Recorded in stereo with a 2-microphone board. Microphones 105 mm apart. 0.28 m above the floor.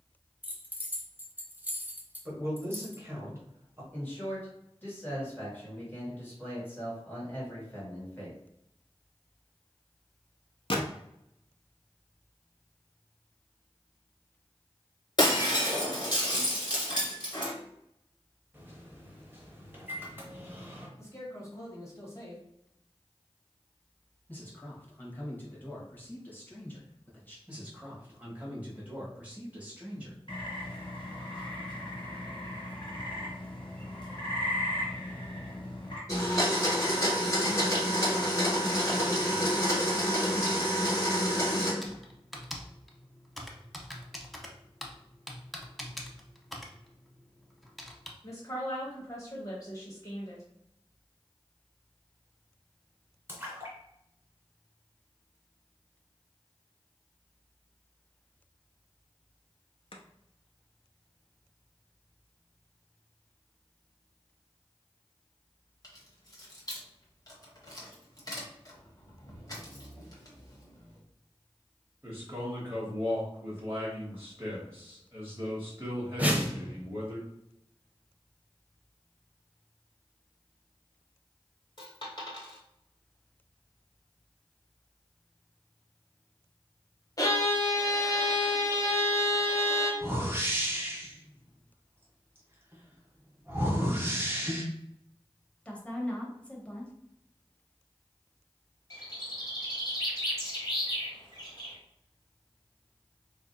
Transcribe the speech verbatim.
But will this account... In short, dissatisfaction began to display itself on every feminine face. The Scarecrow's clothing is still safe. Missus Croft, on coming to the door, perceived a stranger with a ch- Missus Croft, on coming to the door, perceived a stranger. Miss Carlyle compressed her lips as she scanned it. Raskolnikov walked with lagging steps, as though still hesitating whether... Whoosh. Whoosh. Dost thou not? Said Blunt.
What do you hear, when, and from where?
0.4 s keys jangling: 15° right (ahead or behind), 0.9 m
2.2 s a man speaking: 25° right (ahead or behind), 1.4 m
3.9 s a man speaking: 20° left (ahead or behind), 1.8 m
10.7 s a gunshot: 55° left (ahead or behind), 0.7 m
15.2 s breaking glass: 45° left (ahead or behind), 1.6 m
18.5 s a microwave: 20° right (ahead or behind), 1.0 m
21.0 s a man speaking: 25° left (ahead or behind), 1.2 m
24.3 s a man speaking: 15° left (ahead or behind), 1.1 m
27.5 s a man speaking: 15° right (ahead or behind), 1.6 m
30.3 s a bird: 50° left (ahead or behind), 1.9 m
36.1 s a blender: 30° left (ahead or behind), 1.7 m
41.8 s typing on a keyboard: centre (ahead or behind), 0.6 m
48.2 s a woman speaking: 30° left (ahead or behind), 1.0 m
53.3 s a splash: 20° right (ahead or behind), 1.6 m
59.9 s chopping: 55° left (ahead or behind), 0.7 m
65.8 s keys jangling: 35° left (ahead or behind), 1.0 m
72.0 s a man speaking: 25° right (ahead or behind), 0.9 m
76.2 s a whoosh: 15° right (ahead or behind), 0.7 m
81.8 s a dropped coin: 50° left (ahead or behind), 1.5 m
87.2 s a violin: 35° left (ahead or behind), 0.8 m
90.0 s a whoosh: 20° right (ahead or behind), 0.9 m
95.7 s a woman speaking: 10° left (ahead or behind), 0.9 m
98.9 s a bird: 40° left (ahead or behind), 1.9 m